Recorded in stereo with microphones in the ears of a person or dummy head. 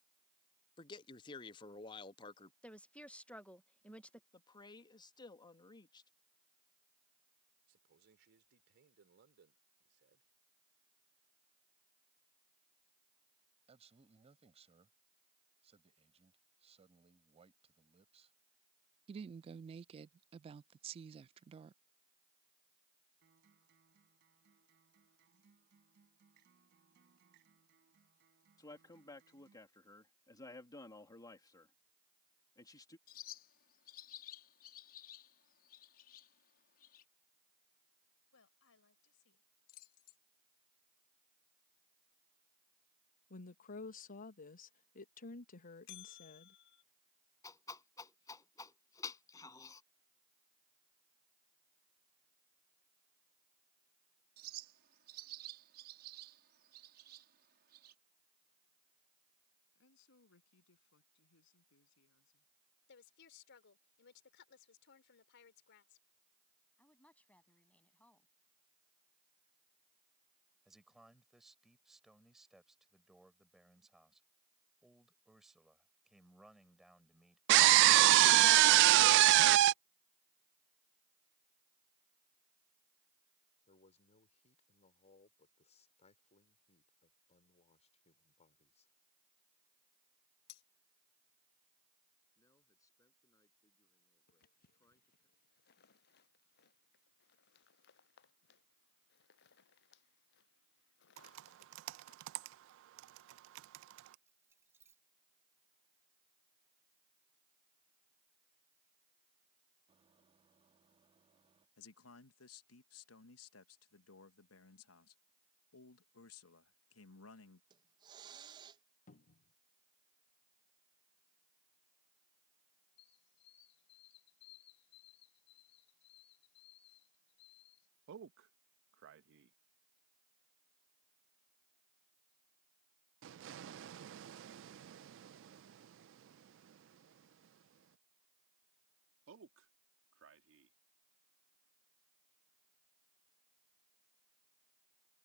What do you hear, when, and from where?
0.8 s a man speaking: 25° left (ahead or behind)
2.6 s a woman speaking: 5° left (ahead or behind)
4.3 s a woman speaking: 20° left (ahead or behind)
7.7 s a man speaking: 60° right (ahead or behind)
13.7 s a man speaking: 30° right (ahead or behind)
19.1 s a woman speaking: 35° right (ahead or behind)
23.2 s a guitar: 60° right (ahead or behind)
28.6 s a man speaking: 20° left (ahead or behind)
33.1 s a bird: 50° left (ahead or behind)
38.3 s a woman speaking: 70° left (ahead or behind)
39.7 s keys jangling: 60° left (ahead or behind)
43.3 s a woman speaking: 45° left (ahead or behind)
45.9 s a bell: 60° left (ahead or behind)
47.4 s a whoosh: 20° left (ahead or behind)
54.4 s a bird: 55° right (ahead or behind)
59.8 s a woman speaking: 65° left (ahead or behind)
62.9 s a woman speaking: 75° left (ahead or behind)
66.8 s a woman speaking: 10° left (ahead or behind)
70.7 s a man speaking: centre (ahead or behind)
77.5 s a scream: 65° right (ahead or behind)
83.7 s a man speaking: 35° left (ahead or behind)
90.5 s cutlery clinking: 75° left (ahead or behind)
92.3 s a man speaking: 20° left (ahead or behind)
94.3 s footsteps: 55° left (ahead or behind); by 102.2 s 70° left (ahead or behind)
101.2 s typing on a keyboard: 75° right (ahead or behind)
104.3 s keys jangling: 15° right (ahead or behind)
109.9 s a microwave: 25° right (ahead or behind)
111.8 s a man speaking: 75° left (ahead or behind)
117.7 s a hiss: 25° right (ahead or behind)
119.1 s a cupboard door: 40° left (ahead or behind)
123.0 s a squeak: 75° left (ahead or behind)
128.1 s a man speaking: 70° right (ahead or behind)
133.2 s an explosion: 70° right (ahead or behind)
139.3 s a man speaking: 80° right